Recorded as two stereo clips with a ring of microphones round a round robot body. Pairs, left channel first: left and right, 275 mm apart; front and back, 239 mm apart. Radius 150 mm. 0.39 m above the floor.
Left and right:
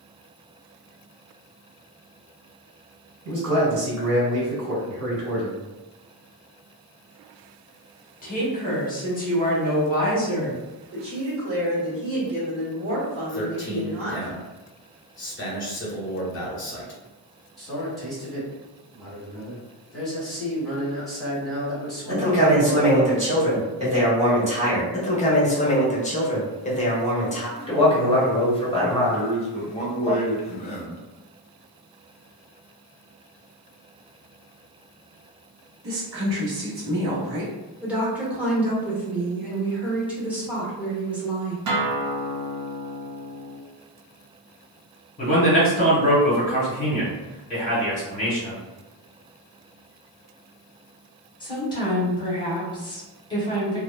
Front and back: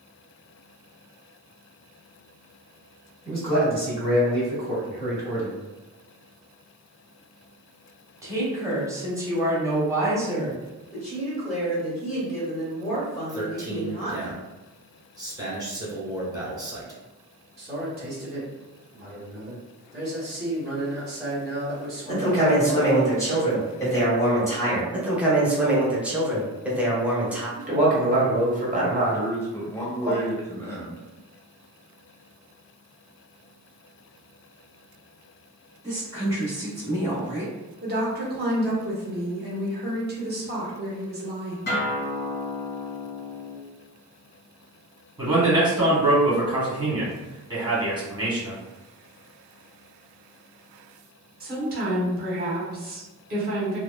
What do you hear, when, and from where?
3.2 s a man speaking: 80° right, 1.7 m
8.2 s a woman speaking: 115° left, 1.0 m
10.9 s a woman speaking: 85° right, 1.3 m
13.3 s a man speaking: 110° left, 1.1 m
17.6 s a man speaking: straight behind, 1.3 m
22.1 s a man speaking: 65° right, 1.5 m
24.9 s a man speaking: 105° left, 0.8 m
27.6 s a man speaking: 145° left, 1.1 m
29.1 s a man speaking: 65° left, 0.9 m
35.8 s a woman speaking: 105° right, 1.0 m
37.8 s a woman speaking: 170° right, 1.0 m
41.7 s a guitar: 60° right, 0.7 m
45.2 s a man speaking: 125° left, 1.6 m
51.4 s a woman speaking: 155° left, 1.2 m